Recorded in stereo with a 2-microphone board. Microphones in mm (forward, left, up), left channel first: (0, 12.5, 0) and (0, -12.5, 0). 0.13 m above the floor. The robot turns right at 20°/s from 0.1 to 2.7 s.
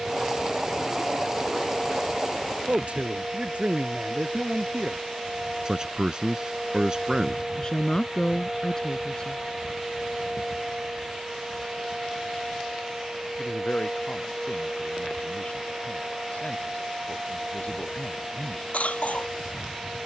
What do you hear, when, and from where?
2.7 s a man speaking: 60° right (ahead or behind)
5.7 s a man speaking: 30° right (ahead or behind)
7.5 s a woman speaking: 35° left (ahead or behind)
13.4 s a man speaking: 85° left
18.7 s a cough: 70° left (ahead or behind)